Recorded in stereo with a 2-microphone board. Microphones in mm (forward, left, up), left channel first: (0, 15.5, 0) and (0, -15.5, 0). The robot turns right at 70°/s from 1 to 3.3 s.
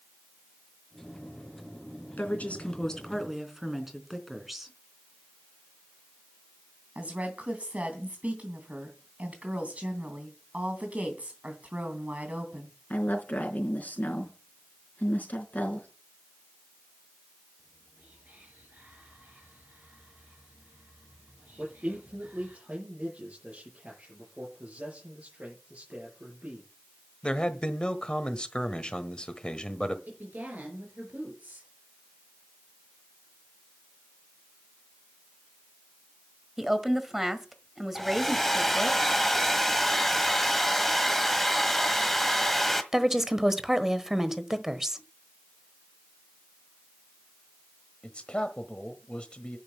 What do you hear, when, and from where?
2.2 s a woman speaking: 105° left, 3.5 m; by 4.7 s 175° right, 3.5 m
7.0 s a woman speaking: 55° right (ahead or behind), 3 m
12.9 s a woman speaking: 65° left (ahead or behind), 4 m
17.6 s whispering: 75° right (ahead or behind), 5 m
21.6 s a man speaking: 45° right (ahead or behind), 5.5 m
27.2 s a man speaking: 30° left (ahead or behind), 1.3 m
30.1 s a woman speaking: 70° right (ahead or behind), 4.5 m
36.6 s a woman speaking: 10° right (ahead or behind), 1.5 m
38.0 s a hair dryer: 5° left (ahead or behind), 1.3 m
42.9 s a woman speaking: 15° right (ahead or behind), 1.1 m
48.0 s a man speaking: 35° left (ahead or behind), 1.2 m